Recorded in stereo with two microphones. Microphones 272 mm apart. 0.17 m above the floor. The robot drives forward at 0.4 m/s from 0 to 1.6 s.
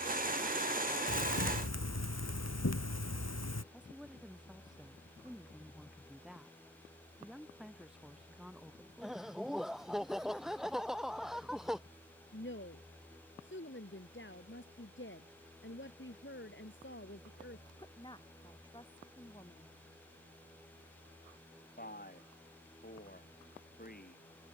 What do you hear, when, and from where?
1.1 s a thud: 80° left; by 3.6 s 85° left
3.7 s a woman speaking: centre (ahead or behind)
9.0 s laughter: centre (ahead or behind)
12.3 s a woman speaking: 50° left (ahead or behind)
17.8 s a woman speaking: 15° left (ahead or behind)
21.8 s a man speaking: 35° left (ahead or behind)